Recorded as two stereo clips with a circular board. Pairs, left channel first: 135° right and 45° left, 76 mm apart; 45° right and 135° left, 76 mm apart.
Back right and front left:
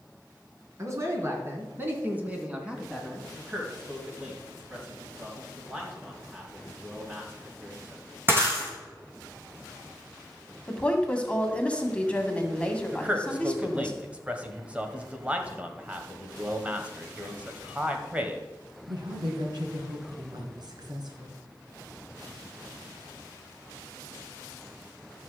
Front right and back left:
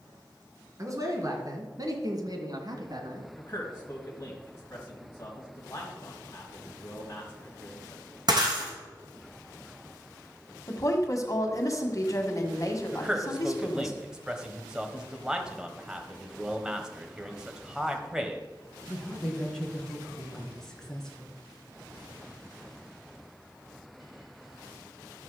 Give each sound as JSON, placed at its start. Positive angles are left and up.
{"t": 0.8, "sound": "a man speaking", "azimuth_deg": 90, "distance_m": 2.5}
{"t": 3.4, "sound": "a man speaking", "azimuth_deg": -10, "distance_m": 1.8}
{"t": 8.3, "sound": "breaking glass", "azimuth_deg": 105, "distance_m": 3.0}
{"t": 10.7, "sound": "a woman speaking", "azimuth_deg": -65, "distance_m": 1.6}
{"t": 12.9, "sound": "a man speaking", "azimuth_deg": 75, "distance_m": 1.1}
{"t": 18.9, "sound": "a woman speaking", "azimuth_deg": 40, "distance_m": 2.5}